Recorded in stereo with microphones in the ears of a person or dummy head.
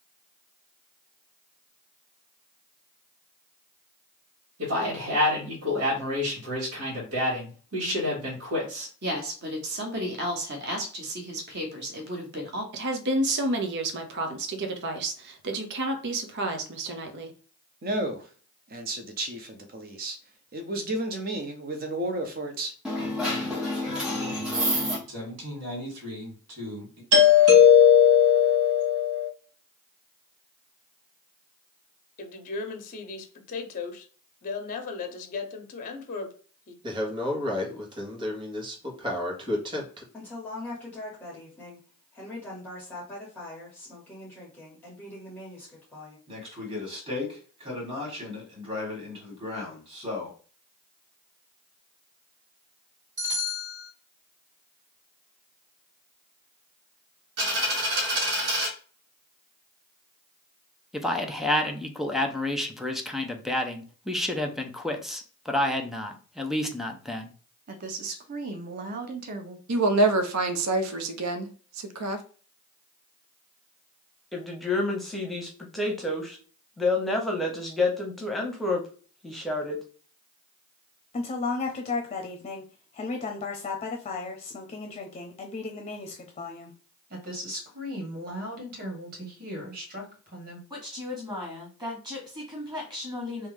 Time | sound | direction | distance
4.6 | a man speaking | 70° right (ahead or behind) | 2 m
9.0 | a woman speaking | 55° right (ahead or behind) | 1.3 m
12.7 | a woman speaking | 60° right (ahead or behind) | 1.0 m
17.8 | a man speaking | 45° right (ahead or behind) | 0.6 m
22.9 | a dropped coin | centre (ahead or behind) | 1.1 m
25.1 | a man speaking | 85° right | 2.5 m
27.1 | a doorbell | 75° right (ahead or behind) | 2.5 m
32.2 | a woman speaking | 50° left (ahead or behind) | 1.2 m
36.8 | a man speaking | 25° right (ahead or behind) | 1.6 m
40.1 | a woman speaking | 15° left (ahead or behind) | 1.5 m
46.3 | a man speaking | 25° right (ahead or behind) | 2 m
53.2 | a bell | 15° right (ahead or behind) | 2.5 m
57.4 | a dropped coin | 65° right (ahead or behind) | 2.5 m
60.9 | a man speaking | centre (ahead or behind) | 0.6 m
67.7 | a woman speaking | 45° right (ahead or behind) | 0.8 m
69.7 | a woman speaking | 85° right | 0.9 m
74.3 | a woman speaking | centre (ahead or behind) | 0.8 m
81.1 | a woman speaking | 25° left (ahead or behind) | 0.6 m
87.1 | a woman speaking | 45° right (ahead or behind) | 2 m
90.7 | a woman speaking | 25° right (ahead or behind) | 1.4 m